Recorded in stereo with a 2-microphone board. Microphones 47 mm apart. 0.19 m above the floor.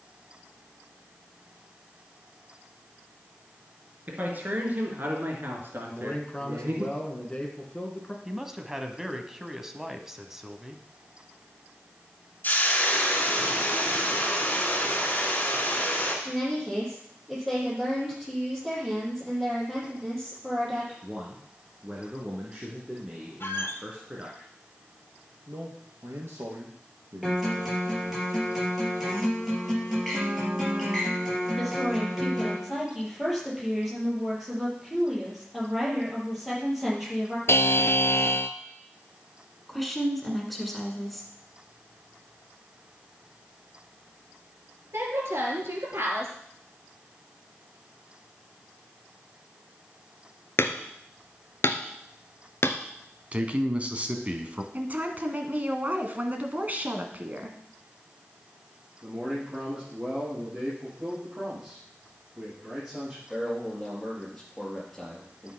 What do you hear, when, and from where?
4.1 s a man speaking: 35° right (ahead or behind), 3 m; by 6.8 s 55° right (ahead or behind), 2.5 m
5.8 s a man speaking: 15° left (ahead or behind), 2 m
8.2 s a man speaking: 10° right (ahead or behind), 1.1 m
12.4 s frying: 35° left (ahead or behind), 2.5 m
16.2 s a woman speaking: 10° right (ahead or behind), 7.5 m
21.0 s a man speaking: 20° right (ahead or behind), 1.9 m
23.4 s a squeak: 55° left (ahead or behind), 1.1 m
25.5 s a man speaking: 70° right (ahead or behind), 3.5 m
27.2 s a guitar: 5° right (ahead or behind), 5.5 m
31.6 s a woman speaking: 10° right (ahead or behind), 5 m
37.5 s a buzzer: 65° left (ahead or behind), 0.6 m
39.7 s a woman speaking: centre (ahead or behind), 1.9 m
44.9 s a woman speaking: 70° right (ahead or behind), 3.5 m
50.6 s hammering: 65° left (ahead or behind), 0.9 m
53.3 s a man speaking: 30° right (ahead or behind), 1.3 m
54.7 s a woman speaking: 35° right (ahead or behind), 1.5 m
59.0 s a man speaking: 15° right (ahead or behind), 7.5 m
63.3 s a man speaking: centre (ahead or behind), 4.5 m